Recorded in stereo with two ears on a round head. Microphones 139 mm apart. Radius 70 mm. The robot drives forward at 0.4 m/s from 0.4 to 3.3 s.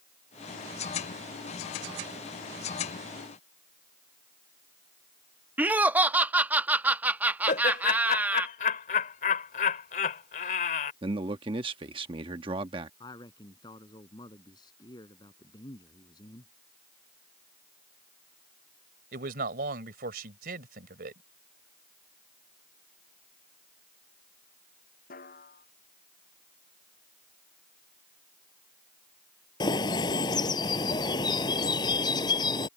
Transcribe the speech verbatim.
Then the look in his face made her draw back. I reckon he thought his old mother'd be scared about the danger he was in. It was not long before she did think of it.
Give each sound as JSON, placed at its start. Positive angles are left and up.
{"t": 5.6, "sound": "laughter", "side_deg": -10}
{"t": 7.5, "sound": "laughter", "side_deg": 50}
{"t": 11.0, "sound": "a man speaking", "side_deg": -35}
{"t": 13.0, "sound": "a man speaking", "side_deg": 25}
{"t": 19.1, "sound": "a man speaking", "side_deg": -70}
{"t": 25.1, "sound": "a snare drum", "side_deg": 60}
{"t": 29.6, "sound": "a bird", "side_deg": 25}